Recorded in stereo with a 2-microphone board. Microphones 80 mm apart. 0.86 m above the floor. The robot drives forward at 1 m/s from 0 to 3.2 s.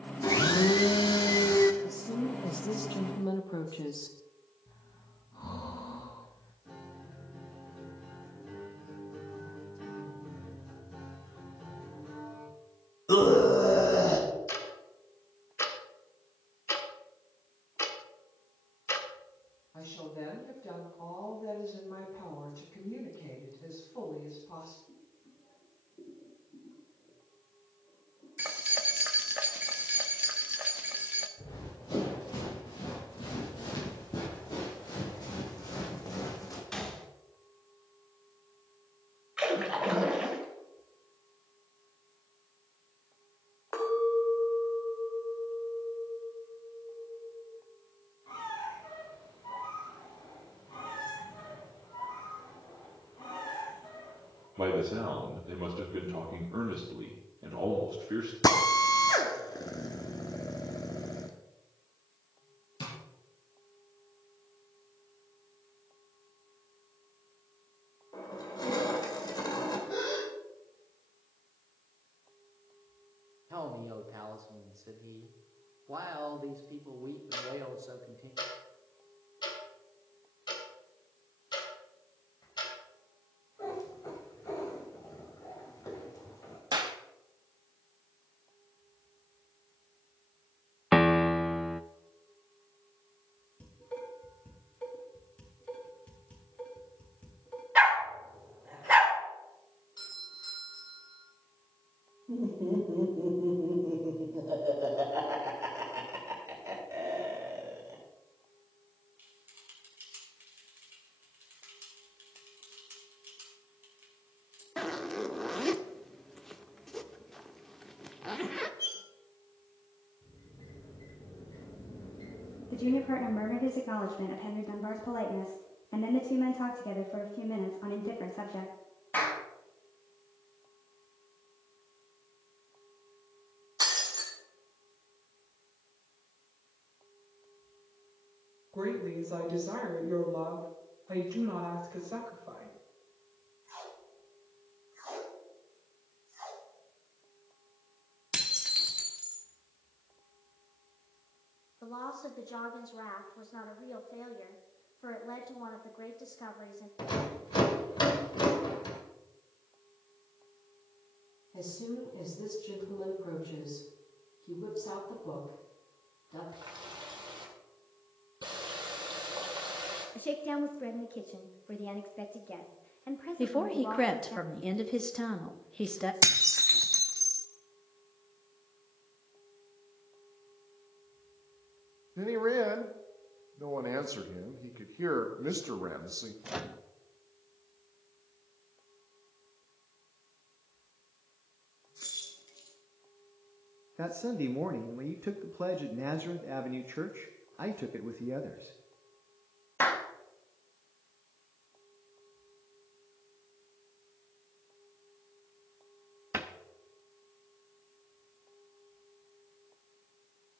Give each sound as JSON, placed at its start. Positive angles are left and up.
{"t": 0.2, "sound": "a blender", "side_deg": 50, "distance_m": 1.1}
{"t": 1.8, "sound": "a woman speaking", "side_deg": 45, "distance_m": 1.5}
{"t": 4.7, "sound": "breathing", "side_deg": 60, "distance_m": 2.0}
{"t": 6.7, "sound": "a guitar", "side_deg": 0, "distance_m": 5.0}
{"t": 13.1, "sound": "a scream", "side_deg": 45, "distance_m": 3.5}
{"t": 14.5, "sound": "ticking", "side_deg": 35, "distance_m": 1.1}
{"t": 19.7, "sound": "a woman speaking", "side_deg": 40, "distance_m": 6.5}
{"t": 24.9, "sound": "boiling", "side_deg": 65, "distance_m": 4.0}
{"t": 28.4, "sound": "keys jangling", "side_deg": -25, "distance_m": 0.9}
{"t": 31.4, "sound": "running footsteps", "side_deg": 80, "distance_m": 6.0}
{"t": 36.7, "sound": "a gunshot", "side_deg": 10, "distance_m": 1.6}
{"t": 39.4, "sound": "a splash", "side_deg": -10, "distance_m": 2.0}
{"t": 43.7, "sound": "a clink", "side_deg": 40, "distance_m": 2.5}
{"t": 48.3, "sound": "a squeak", "side_deg": 70, "distance_m": 4.0}
{"t": 54.6, "sound": "a man speaking", "side_deg": -60, "distance_m": 1.8}
{"t": 58.4, "sound": "a drill", "side_deg": 55, "distance_m": 1.2}
{"t": 62.8, "sound": "tapping", "side_deg": 80, "distance_m": 5.5}
{"t": 68.1, "sound": "crushing", "side_deg": 55, "distance_m": 1.9}
{"t": 69.9, "sound": "a gasp", "side_deg": 65, "distance_m": 6.0}
{"t": 73.5, "sound": "a man speaking", "side_deg": -45, "distance_m": 1.8}
{"t": 77.3, "sound": "ticking", "side_deg": 65, "distance_m": 2.5}
{"t": 83.6, "sound": "a cat meowing", "side_deg": 45, "distance_m": 3.0}
{"t": 86.7, "sound": "a clap", "side_deg": -65, "distance_m": 1.2}
{"t": 90.9, "sound": "a piano", "side_deg": 0, "distance_m": 0.5}
{"t": 93.6, "sound": "dishes clattering", "side_deg": 15, "distance_m": 4.0}
{"t": 97.8, "sound": "a dog barking", "side_deg": -15, "distance_m": 4.5}
{"t": 100.0, "sound": "a doorbell", "side_deg": 70, "distance_m": 7.0}
{"t": 102.3, "sound": "laughter", "side_deg": -40, "distance_m": 3.5}
{"t": 109.2, "sound": "typing on a keyboard", "side_deg": -25, "distance_m": 3.0}
{"t": 114.8, "sound": "a zipper", "side_deg": 5, "distance_m": 0.8}
{"t": 118.8, "sound": "cutlery clinking", "side_deg": -50, "distance_m": 3.5}
{"t": 120.2, "sound": "a sliding door", "side_deg": 60, "distance_m": 3.5}
{"t": 122.7, "sound": "a woman speaking", "side_deg": 50, "distance_m": 1.4}
{"t": 129.1, "sound": "a clap", "side_deg": 25, "distance_m": 6.0}
{"t": 133.8, "sound": "breaking glass", "side_deg": -55, "distance_m": 2.0}
{"t": 138.7, "sound": "a woman speaking", "side_deg": -45, "distance_m": 3.5}
{"t": 143.7, "sound": "tape being pulled", "side_deg": -30, "distance_m": 2.5}
{"t": 148.3, "sound": "dishes clattering", "side_deg": -10, "distance_m": 1.2}
{"t": 151.8, "sound": "a woman speaking", "side_deg": 50, "distance_m": 1.9}
{"t": 157.0, "sound": "a rattle", "side_deg": 75, "distance_m": 2.0}
{"t": 161.5, "sound": "a woman speaking", "side_deg": 80, "distance_m": 7.0}
{"t": 166.5, "sound": "a running tap", "side_deg": -75, "distance_m": 1.9}
{"t": 170.2, "sound": "a woman speaking", "side_deg": 20, "distance_m": 1.6}
{"t": 173.4, "sound": "a woman speaking", "side_deg": 10, "distance_m": 1.1}
{"t": 176.2, "sound": "dishes clattering", "side_deg": -40, "distance_m": 0.5}
{"t": 182.2, "sound": "a man speaking", "side_deg": -45, "distance_m": 1.0}
{"t": 186.4, "sound": "a microwave", "side_deg": -10, "distance_m": 0.6}
{"t": 192.0, "sound": "keys jangling", "side_deg": 55, "distance_m": 1.1}
{"t": 194.0, "sound": "a man speaking", "side_deg": -30, "distance_m": 0.8}
{"t": 199.8, "sound": "a clap", "side_deg": 25, "distance_m": 0.9}
{"t": 206.3, "sound": "a cupboard door", "side_deg": -35, "distance_m": 0.8}